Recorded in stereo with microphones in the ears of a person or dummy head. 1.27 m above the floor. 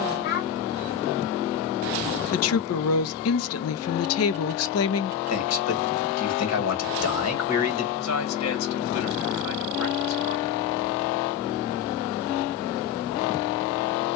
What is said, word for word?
The trooper rose instantly from the table, exclaiming, "Thanks, but do you think I want to die?" queried the... His eyes danced and glittered behind the breakfast.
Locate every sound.
0.2 s a child speaking: 55° left (ahead or behind), 1.1 m
2.3 s a woman speaking: 65° left (ahead or behind), 0.5 m
5.3 s a man speaking: 75° left (ahead or behind), 1.7 m
8.0 s a man speaking: 75° left (ahead or behind), 1.8 m